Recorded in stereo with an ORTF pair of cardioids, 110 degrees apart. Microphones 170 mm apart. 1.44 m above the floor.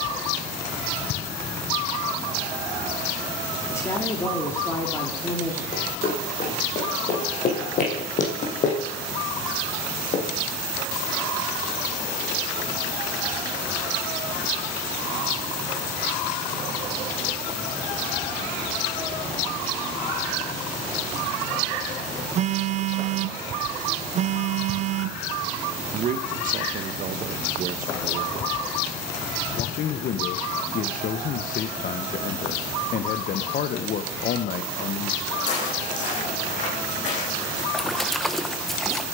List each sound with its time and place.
3.7 s a man speaking: 15° left, 3 m
5.7 s running footsteps: 55° left, 4.5 m
22.4 s a phone buzzing: 45° right, 0.5 m
25.9 s a man speaking: 55° right, 1.2 m
29.5 s a man speaking: 55° left, 1.1 m
35.5 s footsteps: 50° left, 5 m
37.7 s a splash: straight ahead, 1.2 m